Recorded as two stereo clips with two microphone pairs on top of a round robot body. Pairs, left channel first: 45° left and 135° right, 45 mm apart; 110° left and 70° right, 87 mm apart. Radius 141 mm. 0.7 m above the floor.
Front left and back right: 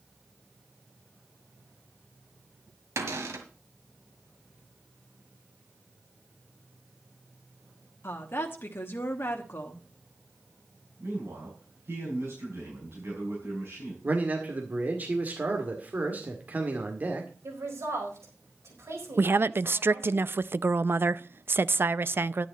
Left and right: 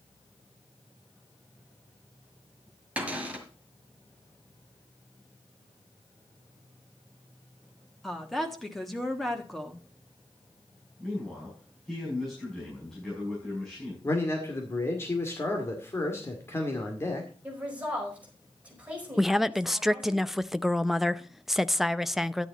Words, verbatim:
Ah, that's because you're a radical. Meanwhile, he and Mister Damon, together with their machine... Running up to the bridge, he was startled at first at coming on deck. You've resolved to place me... We haven't been strict enough with the girl, Mother, said Cyrus angrily.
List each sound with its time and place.
3.0 s a cupboard door: 150° right, 1.7 m
8.0 s a woman speaking: 20° left, 1.3 m
11.0 s a man speaking: 170° right, 6 m
14.0 s a man speaking: 170° left, 2 m
17.4 s a woman speaking: 150° right, 5 m
19.2 s a woman speaking: 160° right, 0.6 m